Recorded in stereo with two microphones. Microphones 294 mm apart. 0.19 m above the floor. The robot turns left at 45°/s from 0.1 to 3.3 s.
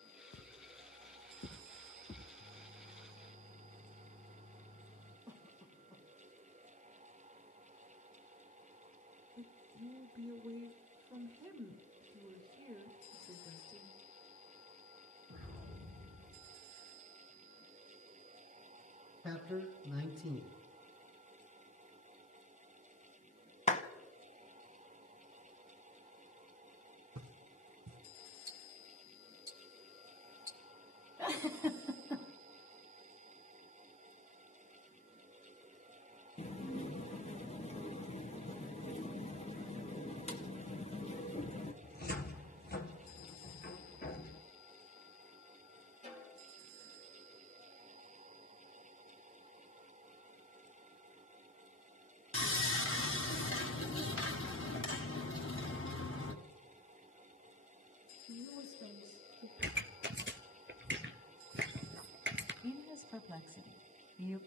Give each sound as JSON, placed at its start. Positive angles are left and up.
{"t": 0.3, "sound": "footsteps", "side_deg": 55, "distance_m": 0.7}
{"t": 2.4, "sound": "a microwave", "azimuth_deg": 125, "distance_m": 1.7}
{"t": 5.3, "sound": "a cough", "side_deg": -10, "distance_m": 3.5}
{"t": 9.4, "sound": "a woman speaking", "side_deg": -15, "distance_m": 1.7}
{"t": 15.3, "sound": "an explosion", "side_deg": -40, "distance_m": 8.5}
{"t": 19.2, "sound": "a man speaking", "side_deg": -15, "distance_m": 1.9}
{"t": 23.7, "sound": "a clap", "side_deg": 25, "distance_m": 1.1}
{"t": 27.1, "sound": "footsteps", "side_deg": -65, "distance_m": 0.7}
{"t": 28.5, "sound": "ticking", "side_deg": -10, "distance_m": 1.3}
{"t": 31.2, "sound": "a giggle", "side_deg": -10, "distance_m": 1.4}
{"t": 36.4, "sound": "dishes clattering", "side_deg": 20, "distance_m": 1.7}
{"t": 41.8, "sound": "a cupboard door", "side_deg": 30, "distance_m": 1.2}
{"t": 46.0, "sound": "a snare drum", "side_deg": -25, "distance_m": 4.5}
{"t": 52.3, "sound": "sawing", "side_deg": 45, "distance_m": 1.7}
{"t": 58.3, "sound": "a woman speaking", "side_deg": -55, "distance_m": 3.0}
{"t": 59.6, "sound": "a pop", "side_deg": -40, "distance_m": 1.2}
{"t": 62.6, "sound": "a woman speaking", "side_deg": -5, "distance_m": 1.2}